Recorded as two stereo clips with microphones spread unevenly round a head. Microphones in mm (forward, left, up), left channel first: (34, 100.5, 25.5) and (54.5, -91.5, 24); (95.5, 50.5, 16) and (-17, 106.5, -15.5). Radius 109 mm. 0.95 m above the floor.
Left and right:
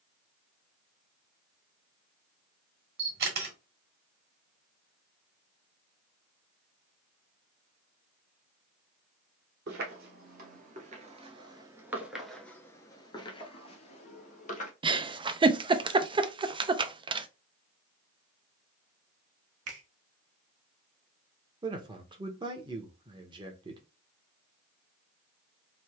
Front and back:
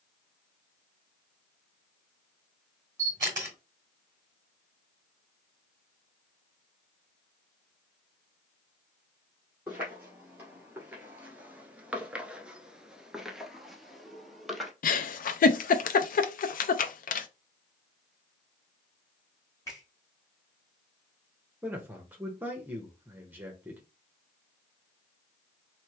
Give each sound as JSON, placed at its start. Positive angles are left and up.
{"t": 3.0, "sound": "a camera shutter", "azimuth_deg": -130, "distance_m": 1.5}
{"t": 9.7, "sound": "footsteps", "azimuth_deg": -120, "distance_m": 1.5}
{"t": 14.8, "sound": "a giggle", "azimuth_deg": -15, "distance_m": 0.6}
{"t": 19.7, "sound": "a finger snap", "azimuth_deg": -105, "distance_m": 1.1}
{"t": 21.6, "sound": "a man speaking", "azimuth_deg": -145, "distance_m": 1.0}